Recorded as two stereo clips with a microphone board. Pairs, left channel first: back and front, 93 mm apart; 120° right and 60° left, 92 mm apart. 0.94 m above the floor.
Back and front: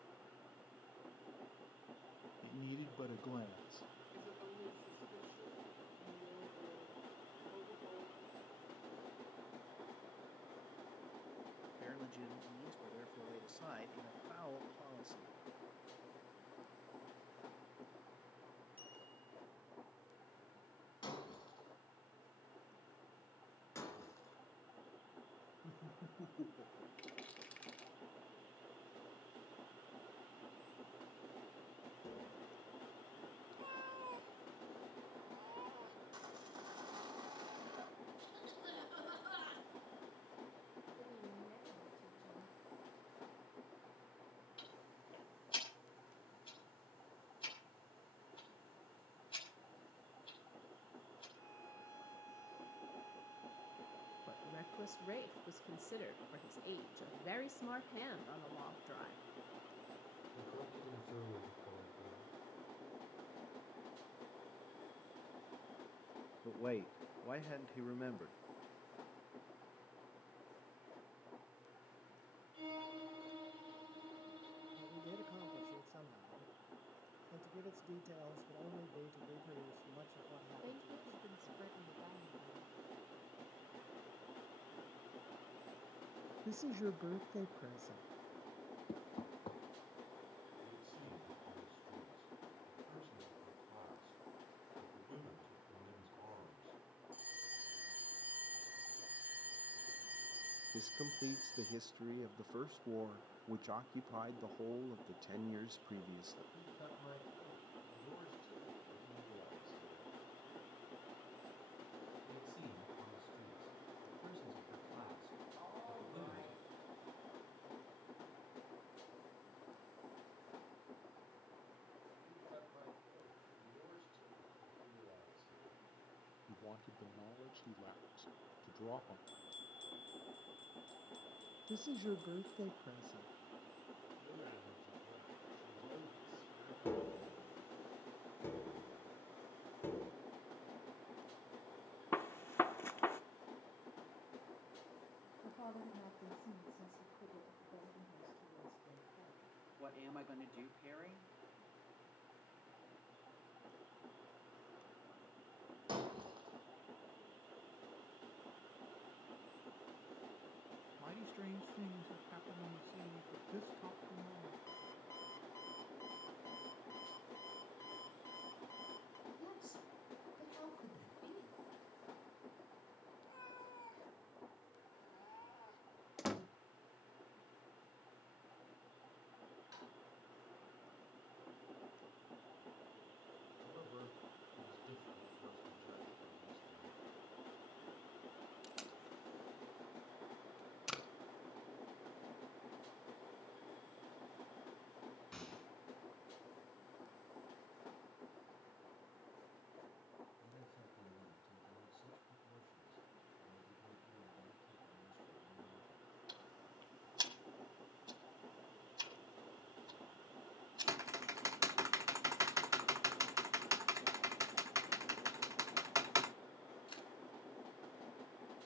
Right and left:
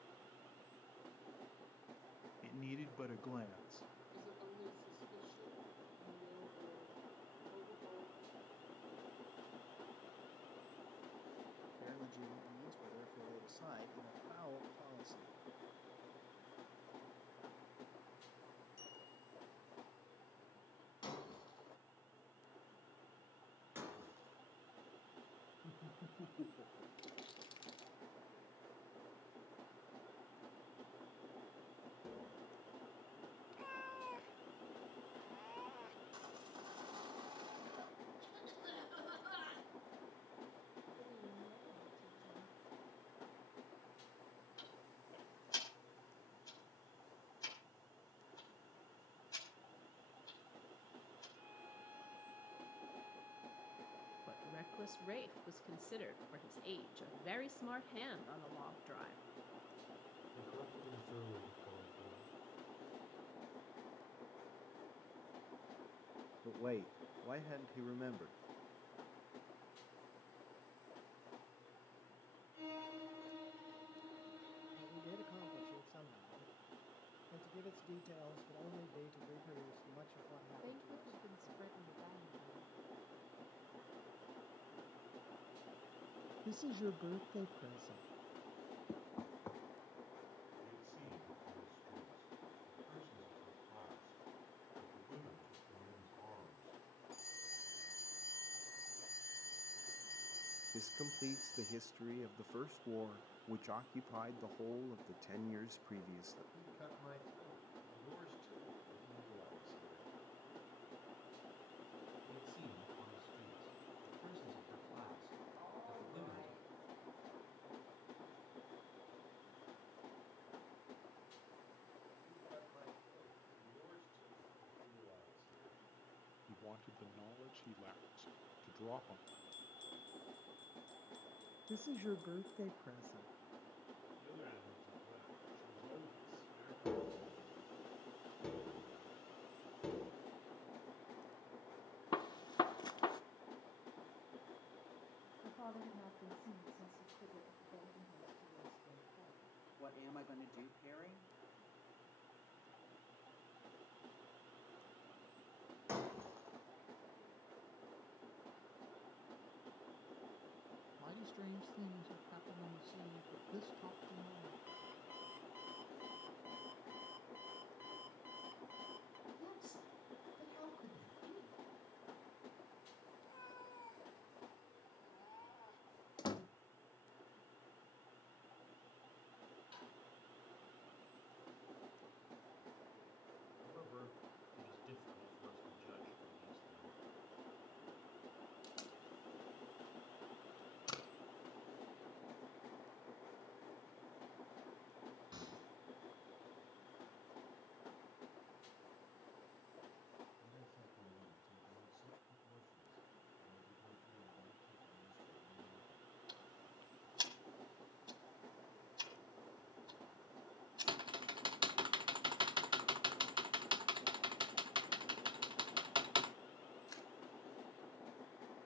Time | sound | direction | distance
2.4 | a man speaking | 160° left | 1.1 m
4.1 | a woman speaking | 70° left | 3 m
7.8 | a piano | straight ahead | 8.5 m
11.8 | a man speaking | 80° left | 1.0 m
18.8 | a clink | 5° left | 8.5 m
21.0 | breaking glass | 155° right | 5.5 m
23.8 | breaking glass | 125° left | 3.5 m
25.6 | laughter | 175° right | 0.7 m
27.0 | a rattle | 105° right | 1.7 m
32.0 | tapping | 140° left | 0.9 m
33.5 | a cat meowing | 20° right | 0.6 m
36.1 | sawing | 30° left | 1.9 m
38.2 | a cough | 20° left | 10 m
41.0 | a woman speaking | 100° left | 3 m
44.6 | ticking | 165° right | 6 m
51.4 | a violin | 130° left | 2 m
54.3 | a woman speaking | 165° left | 0.9 m
60.3 | a man speaking | 170° right | 3.5 m
66.4 | a man speaking | 110° left | 0.8 m
72.5 | a violin | straight ahead | 7.5 m
74.8 | a man speaking | 50° right | 1.0 m
80.5 | a woman speaking | 30° left | 1.2 m
86.5 | a woman speaking | 50° left | 0.5 m
88.9 | knocking | straight behind | 0.5 m
90.6 | a man speaking | straight ahead | 7 m
97.1 | a bell | 70° right | 1.4 m
100.7 | a man speaking | 20° left | 0.6 m
106.5 | a man speaking | 150° left | 5.5 m
112.3 | a man speaking | 25° left | 8.5 m
115.5 | a woman speaking | 55° left | 5.5 m
122.2 | a man speaking | 5° right | 5 m
126.5 | a man speaking | 160° left | 0.6 m
129.3 | a bell | 150° right | 1.8 m
131.7 | a woman speaking | straight ahead | 0.8 m
134.2 | a man speaking | 20° left | 9 m
136.8 | tapping | 175° left | 0.6 m
142.1 | a gunshot | 125° right | 0.7 m
145.4 | a woman speaking | 170° left | 2 m
149.8 | a woman speaking | 70° right | 2.5 m
155.9 | breaking glass | straight ahead | 2.5 m
161.0 | a man speaking | 60° left | 1.1 m
164.7 | an alarm clock | 125° left | 1.1 m
169.3 | a woman speaking | 155° right | 5 m
173.2 | a cat meowing | 155° right | 2.5 m
176.2 | a door slam | 85° right | 1.3 m
179.7 | tapping | 45° left | 6.5 m
183.6 | a man speaking | 20° right | 4.5 m
188.6 | tape being pulled | 85° right | 1.9 m
195.3 | a gunshot | 95° left | 3 m
200.4 | a man speaking | 170° right | 5.5 m
206.3 | ticking | 30° left | 1.7 m
210.9 | typing on a keyboard | 50° left | 0.7 m
216.9 | a camera shutter | 165° right | 2 m